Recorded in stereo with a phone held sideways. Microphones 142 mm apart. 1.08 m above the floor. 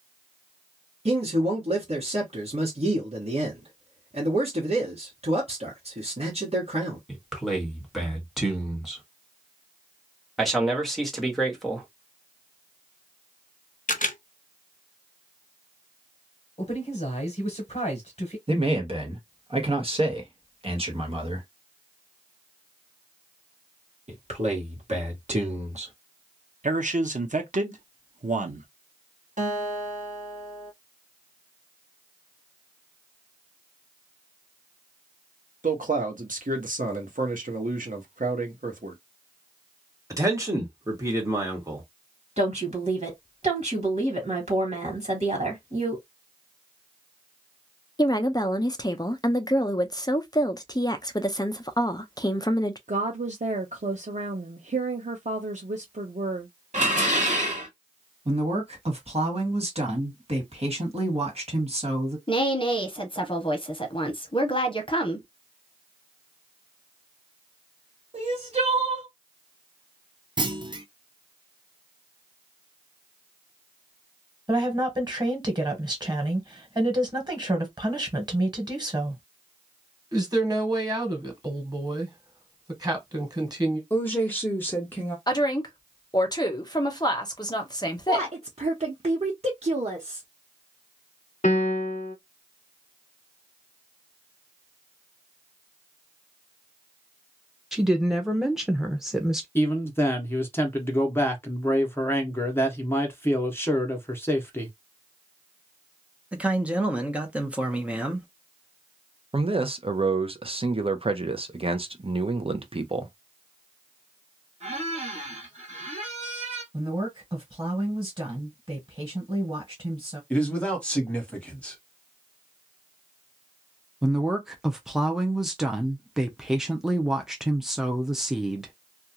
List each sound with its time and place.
1.1 s a man speaking: 50° right (ahead or behind), 1.2 m
7.1 s a man speaking: centre (ahead or behind), 1.6 m
10.4 s a man speaking: centre (ahead or behind), 1.1 m
13.9 s a camera shutter: 75° left (ahead or behind), 0.5 m
16.6 s a man speaking: 45° left (ahead or behind), 1.1 m
18.5 s a man speaking: 45° right (ahead or behind), 1.2 m
24.1 s a man speaking: 55° right (ahead or behind), 1.3 m
26.6 s a man speaking: 65° right (ahead or behind), 0.8 m
29.4 s a guitar: 70° right (ahead or behind), 1.1 m
35.6 s a man speaking: 75° right (ahead or behind), 1.0 m
40.1 s a man speaking: 25° right (ahead or behind), 1.3 m
42.4 s a woman speaking: 55° right (ahead or behind), 1.6 m
48.0 s a woman speaking: 30° left (ahead or behind), 0.5 m
52.9 s a woman speaking: 60° right (ahead or behind), 0.6 m
56.7 s dishes clattering: 60° right (ahead or behind), 1.6 m
58.2 s a woman speaking: 50° right (ahead or behind), 1.5 m
62.3 s a woman speaking: 40° left (ahead or behind), 0.9 m
68.1 s crying: 50° right (ahead or behind), 1.6 m
70.4 s a clunk: 35° right (ahead or behind), 0.5 m
74.5 s a woman speaking: 30° right (ahead or behind), 1.1 m
80.1 s a woman speaking: 30° right (ahead or behind), 1.2 m
83.9 s a woman speaking: 15° left (ahead or behind), 0.7 m
85.3 s a woman speaking: 30° left (ahead or behind), 0.9 m
88.1 s a woman speaking: 50° right (ahead or behind), 0.8 m
91.4 s a piano: 60° left (ahead or behind), 0.9 m
97.7 s a woman speaking: 5° right (ahead or behind), 0.5 m
99.5 s a man speaking: 15° left (ahead or behind), 0.9 m
106.3 s a man speaking: 10° right (ahead or behind), 0.7 m
109.3 s a man speaking: 45° right (ahead or behind), 0.6 m
114.6 s a squeak: 50° right (ahead or behind), 1.7 m
116.7 s a woman speaking: 30° right (ahead or behind), 1.2 m
120.3 s a man speaking: 10° left (ahead or behind), 1.3 m
124.0 s a woman speaking: 5° right (ahead or behind), 0.5 m